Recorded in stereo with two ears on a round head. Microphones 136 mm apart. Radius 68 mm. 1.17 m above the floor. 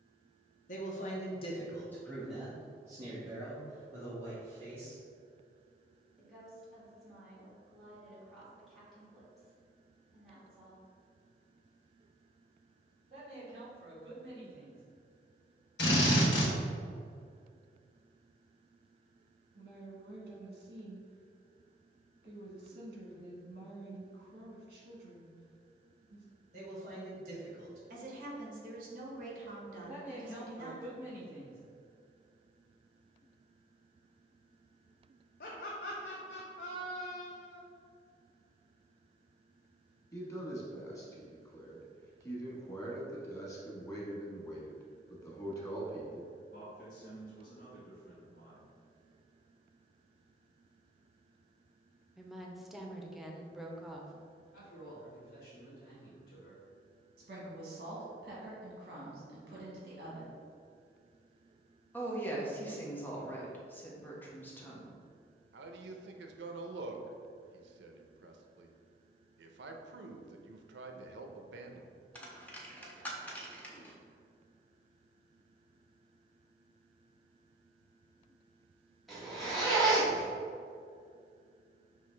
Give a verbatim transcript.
"They will find it difficult to prove that," sneered Beryl, with a white face. The ghost of a smile glided across the captain's lips, and that was all. "That may account for a good many things." "When I arrived on the scene, they were the center of an admiring crowd of children. They will find it difficult. As it happens, there is no great harm done. That may account for a good many things." He had done his best, he declared. He had inquired at the desk and waited and waited, but the hotel people... Bob Fitzsimmons was another good friend of mine. Hermione stammered again and broke off. After all her confession looked hanging to her. Sprinkle with salt, pepper, and crumbs, and put into the oven. "Oh, yes, he sings all right," said Bertram's tone. "How do you think it's going to look," he said impressively, "if I prove that you've tried to help a bandit?"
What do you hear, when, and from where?
0.7 s a man speaking: 55° left (ahead or behind), 0.8 m; by 5.0 s 40° right (ahead or behind), 1.9 m
6.2 s a woman speaking: centre (ahead or behind), 1.9 m
13.1 s a man speaking: 35° right (ahead or behind), 1.8 m
15.8 s a drill: 75° left (ahead or behind), 1.4 m
19.6 s a woman speaking: 70° right (ahead or behind), 1.5 m
26.5 s a man speaking: 50° right (ahead or behind), 2.0 m
27.9 s a woman speaking: 55° right (ahead or behind), 1.2 m
29.9 s a man speaking: 15° right (ahead or behind), 1.9 m
35.4 s laughter: 65° left (ahead or behind), 0.6 m
40.1 s a man speaking: 20° left (ahead or behind), 1.2 m
46.5 s a man speaking: 55° left (ahead or behind), 1.5 m
52.2 s a woman speaking: centre (ahead or behind), 0.6 m
54.5 s a man speaking: 65° left (ahead or behind), 1.7 m
57.2 s a woman speaking: 70° right (ahead or behind), 1.3 m
61.9 s a woman speaking: 10° left (ahead or behind), 0.9 m
65.5 s a man speaking: 85° right, 0.6 m
72.2 s a dropped coin: 10° left (ahead or behind), 0.7 m
79.1 s a zipper: centre (ahead or behind), 1.6 m